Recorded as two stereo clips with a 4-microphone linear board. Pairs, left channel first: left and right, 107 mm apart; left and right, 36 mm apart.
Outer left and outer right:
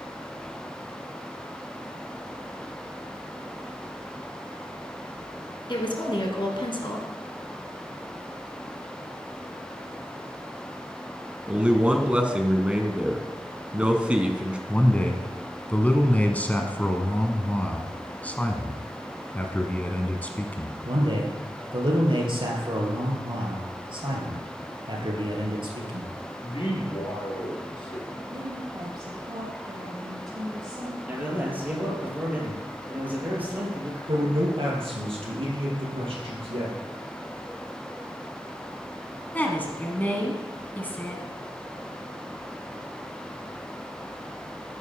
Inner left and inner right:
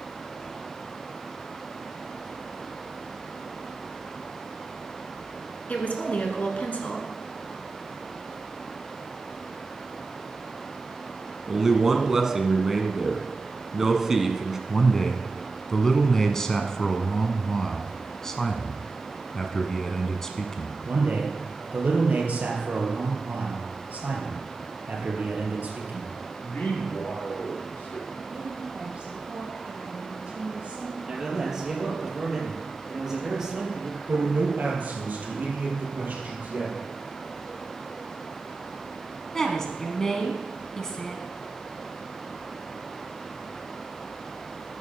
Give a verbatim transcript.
It was only a gold pencil. Only one blessing remained there. No thief. One day, the little maid sat for a long while, silent, after he had ended speaking. One day, the little maid sat for a long while, silent, after he had ended speaking. Meanwhile, nevertheless, he awoke before midnight, and it was a very slim. There were no answers to any of the questions yet. That isn't your maid, he said.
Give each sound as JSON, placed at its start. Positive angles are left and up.
{"t": 5.7, "sound": "a woman speaking", "side_deg": 50, "distance_m": 1.8}
{"t": 11.5, "sound": "a man speaking", "side_deg": -10, "distance_m": 1.1}
{"t": 14.7, "sound": "a man speaking", "side_deg": 15, "distance_m": 1.0}
{"t": 20.9, "sound": "a man speaking", "side_deg": -50, "distance_m": 3.0}
{"t": 26.4, "sound": "a man speaking", "side_deg": 55, "distance_m": 4.0}
{"t": 28.3, "sound": "a woman speaking", "side_deg": -40, "distance_m": 4.5}
{"t": 31.1, "sound": "a man speaking", "side_deg": -15, "distance_m": 4.0}
{"t": 34.1, "sound": "a man speaking", "side_deg": -60, "distance_m": 3.5}
{"t": 39.3, "sound": "a woman speaking", "side_deg": 15, "distance_m": 1.5}